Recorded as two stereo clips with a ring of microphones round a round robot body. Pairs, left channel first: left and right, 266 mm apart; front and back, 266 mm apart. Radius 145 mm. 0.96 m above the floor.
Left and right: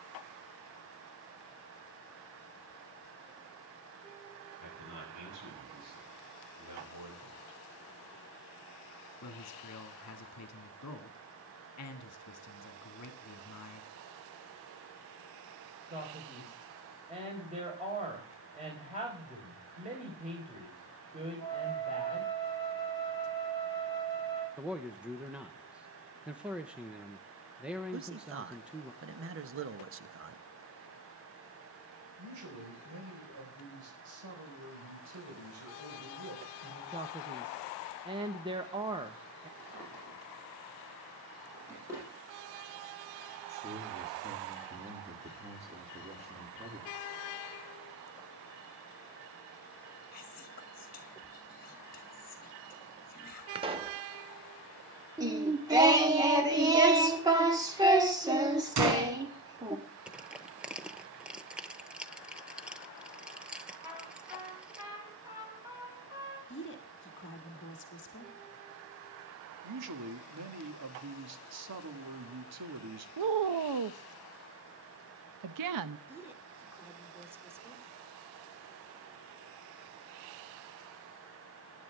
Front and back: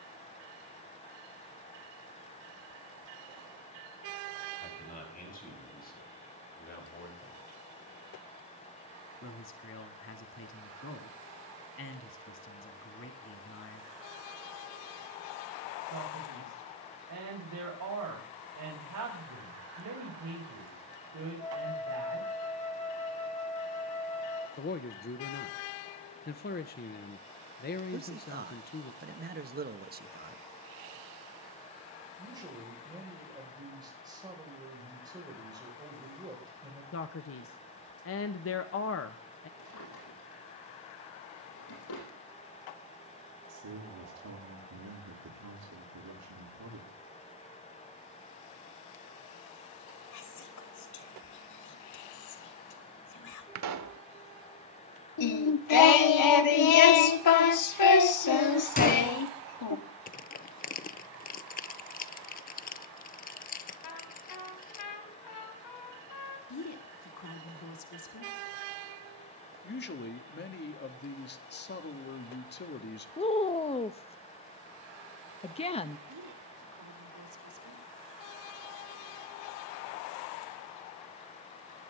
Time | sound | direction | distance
4.6 | a man speaking | 60° right | 7.5 m
9.2 | a man speaking | 50° left | 1.7 m
15.9 | a man speaking | 155° right | 4 m
21.4 | a flute | 65° right | 5 m
24.6 | a man speaking | 5° right | 0.7 m
27.9 | a man speaking | 125° right | 1.2 m
32.2 | a man speaking | 105° right | 4.5 m
36.9 | a man speaking | 20° right | 0.9 m
39.6 | a drawer | 10° right | 8.5 m
43.5 | a man speaking | 155° right | 2.5 m
50.1 | whispering | 30° left | 2.5 m
53.5 | a pop | 160° right | 1.2 m
55.2 | singing | 10° right | 1.3 m
58.8 | a gunshot | 60° right | 2 m
60.1 | crushing | 5° right | 0.6 m
63.8 | a trumpet | 10° right | 3.5 m
66.5 | a woman speaking | 35° left | 1.5 m
69.6 | a man speaking | 50° right | 1.5 m
73.2 | a woman speaking | 70° right | 0.7 m
76.1 | a woman speaking | 170° right | 3 m